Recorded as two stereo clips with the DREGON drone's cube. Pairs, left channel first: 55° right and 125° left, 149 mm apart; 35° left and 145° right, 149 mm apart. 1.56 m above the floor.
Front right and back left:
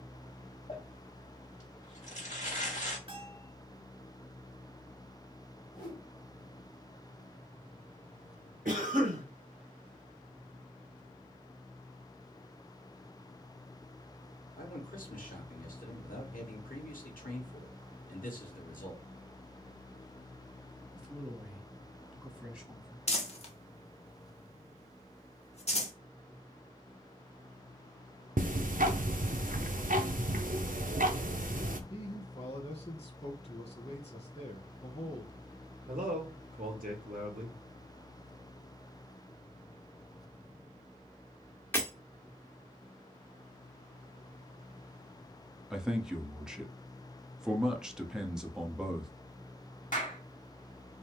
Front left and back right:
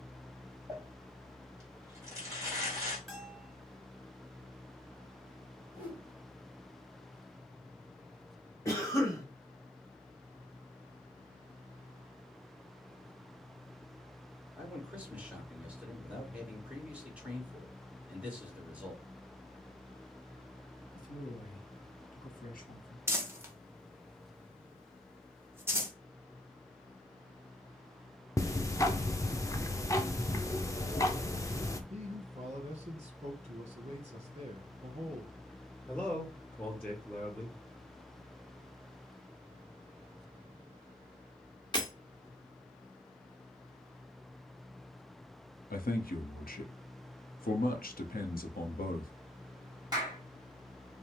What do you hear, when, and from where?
0.7 s crumpling: 80° right, 2.5 m
3.1 s a bell: 125° left, 1.6 m
5.7 s a whoosh: 70° right, 1.7 m
8.7 s a cough: 105° left, 1.5 m
14.6 s a man speaking: 65° right, 1.6 m
20.9 s a man speaking: 40° left, 1.4 m
23.1 s crumpling: 75° right, 0.9 m
28.4 s ticking: 105° left, 0.6 m
31.9 s a man speaking: 100° right, 1.3 m
35.9 s a man speaking: 115° left, 2 m
41.7 s breaking glass: 10° left, 1.3 m
45.7 s a man speaking: 40° left, 0.8 m
49.9 s a clap: 85° right, 2 m